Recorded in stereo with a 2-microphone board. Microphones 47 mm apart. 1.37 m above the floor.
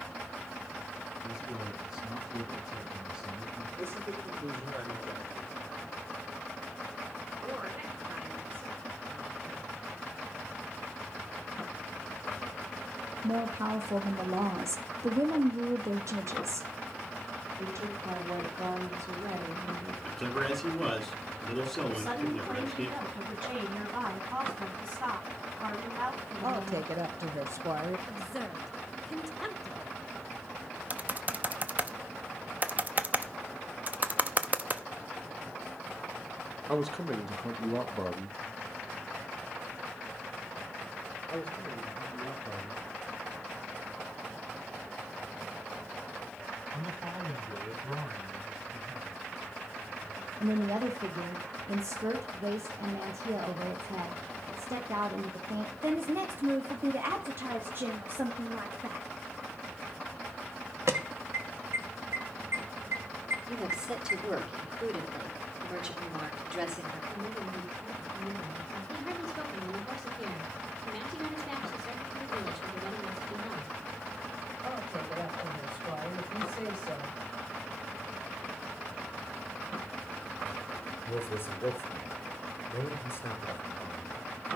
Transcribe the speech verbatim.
These words not be able to take them as an implicit conclusion or anything. Or next time. More powerful than the laws, the women ruled their judges. They took by what garments away. Clever as he was, little Selwyn could never escape. Of the chain nearby caused them to stop, carving out. I'll take it up to her, Squire. Absurd, contemptible. I was coming to hunt you up, Barbie. I was coming to hunt you up, Barbie. And the fallen boy is roaring. And then the other figure, in skirt, waist, and mantilla over its head, stepped out into the faint. Then his next move would be to advertise Jim or something like that. You have set to work imprudently, the merchant remarked, addressing her. He heard him spoken when the horse appeared. Mounting on his back, she started for the village where the wedding was to be held. I'll take it up to her, Squire, if you say so. Wolf was a wolf man. No one can stop that from coming.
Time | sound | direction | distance
1.2 | a man speaking | 20° right (ahead or behind) | 10 m
3.8 | a man speaking | 60° right (ahead or behind) | 4.5 m
7.4 | a woman speaking | 50° right (ahead or behind) | 6.5 m
13.2 | a woman speaking | 80° right | 1.8 m
17.6 | a woman speaking | 75° right (ahead or behind) | 3.5 m
20.0 | a man speaking | centre (ahead or behind) | 3.5 m
21.9 | a woman speaking | 35° right (ahead or behind) | 9 m
26.4 | a woman speaking | 80° right | 1.1 m
28.1 | a woman speaking | 5° right (ahead or behind) | 1.3 m
30.9 | typing on a keyboard | 35° right (ahead or behind) | 0.8 m
36.7 | a man speaking | 5° right (ahead or behind) | 1.5 m
41.3 | a man speaking | 25° left (ahead or behind) | 2 m
46.7 | a man speaking | 20° right (ahead or behind) | 9 m
50.4 | a woman speaking | 85° right | 1.8 m
55.8 | a woman speaking | 45° right (ahead or behind) | 3 m
60.9 | an alarm | 65° right (ahead or behind) | 1.4 m
63.5 | a woman speaking | 15° right (ahead or behind) | 4 m
67.1 | a woman speaking | 15° right (ahead or behind) | 4.5 m
68.9 | a woman speaking | 20° right (ahead or behind) | 5 m
74.6 | a woman speaking | 30° right (ahead or behind) | 8 m
81.1 | a man speaking | 55° left (ahead or behind) | 3.5 m